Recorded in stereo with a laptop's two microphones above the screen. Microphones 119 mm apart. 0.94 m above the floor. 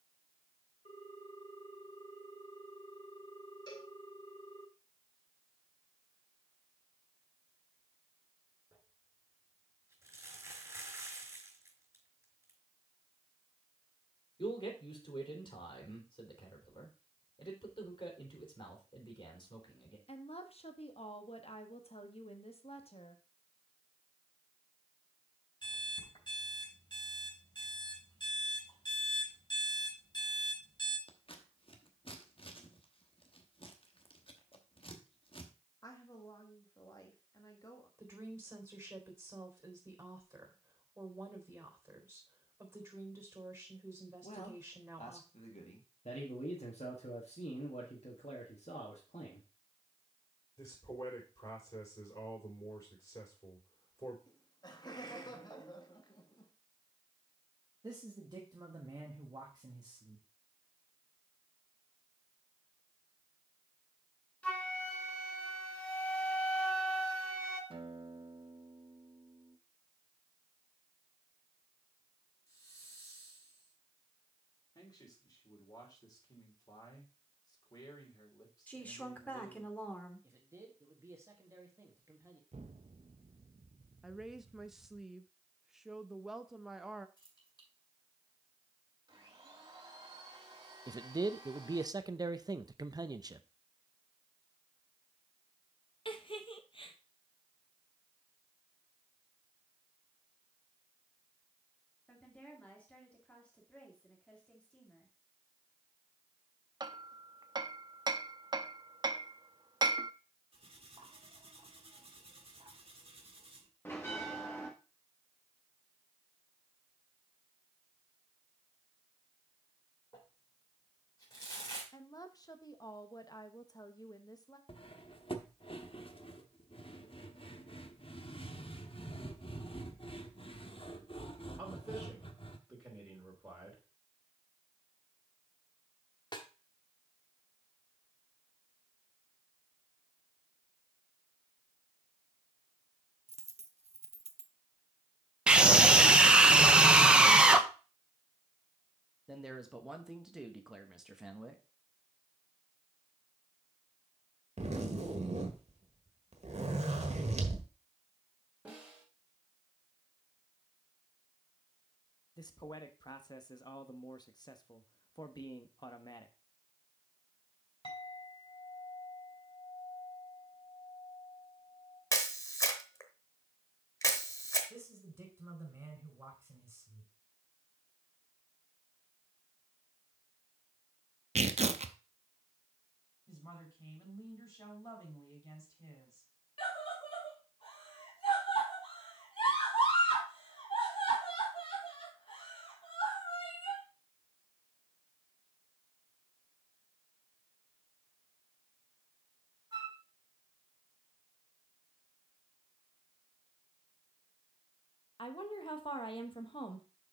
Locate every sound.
0.8 s a ringtone: 55° left (ahead or behind), 1.9 m
3.7 s a cowbell: 35° left (ahead or behind), 4 m
8.7 s crumpling: 20° right (ahead or behind), 4 m
14.4 s a man speaking: 45° left (ahead or behind), 3.5 m
20.1 s a woman speaking: 60° left (ahead or behind), 1.1 m
25.6 s an alarm clock: 40° left (ahead or behind), 4 m
31.1 s scissors: 50° left (ahead or behind), 0.9 m
35.8 s a woman speaking: 30° left (ahead or behind), 1.5 m
38.0 s a woman speaking: 20° right (ahead or behind), 3.5 m
44.2 s a man speaking: 65° left (ahead or behind), 1.9 m
46.0 s a man speaking: 65° left (ahead or behind), 1.7 m
50.6 s a man speaking: 35° left (ahead or behind), 4 m
54.3 s laughter: 35° left (ahead or behind), 1.1 m
57.8 s a man speaking: 35° right (ahead or behind), 1.2 m
64.4 s a flute: 10° left (ahead or behind), 2 m
67.7 s a guitar: 50° right (ahead or behind), 0.7 m
72.5 s a hiss: 30° left (ahead or behind), 4 m
74.8 s a man speaking: 35° left (ahead or behind), 3.5 m
78.7 s a woman speaking: 10° left (ahead or behind), 2.5 m
80.2 s a man speaking: 25° right (ahead or behind), 1.7 m
82.5 s an explosion: 65° right (ahead or behind), 0.7 m
84.0 s a woman speaking: 5° right (ahead or behind), 0.5 m
87.2 s keys jangling: 40° left (ahead or behind), 4 m
89.1 s a blender: 40° right (ahead or behind), 2 m
90.9 s a man speaking: 35° right (ahead or behind), 0.7 m
96.0 s a giggle: 45° left (ahead or behind), 0.8 m
102.1 s a woman speaking: 10° left (ahead or behind), 2 m
106.8 s hammering: 40° right (ahead or behind), 0.7 m
110.5 s cutlery clinking: 50° right (ahead or behind), 1.7 m
113.8 s a bell: 20° left (ahead or behind), 1.4 m
120.1 s crumpling: 35° left (ahead or behind), 3 m
121.9 s a woman speaking: 35° left (ahead or behind), 0.7 m
124.7 s cutlery clinking: 50° left (ahead or behind), 0.9 m
131.6 s a man speaking: 10° right (ahead or behind), 3.5 m
136.3 s a snare drum: 40° left (ahead or behind), 1.3 m
143.3 s a dropped coin: 65° right (ahead or behind), 0.6 m
145.5 s a scream: 10° right (ahead or behind), 0.7 m
149.3 s a man speaking: 5° right (ahead or behind), 1.2 m
154.6 s a zipper: 70° right (ahead or behind), 1.4 m
158.7 s a snare drum: 10° right (ahead or behind), 3.5 m
162.4 s a man speaking: 35° left (ahead or behind), 1.0 m
167.8 s a clink: 45° left (ahead or behind), 3.5 m
172.1 s a camera shutter: 30° left (ahead or behind), 0.9 m
174.7 s a man speaking: 20° right (ahead or behind), 4 m
181.3 s tearing paper: 70° right (ahead or behind), 0.6 m
183.3 s a woman speaking: 30° left (ahead or behind), 4.5 m
186.6 s a scream: 50° left (ahead or behind), 3 m
199.7 s a flute: 40° right (ahead or behind), 2 m
205.2 s a woman speaking: 45° left (ahead or behind), 1.1 m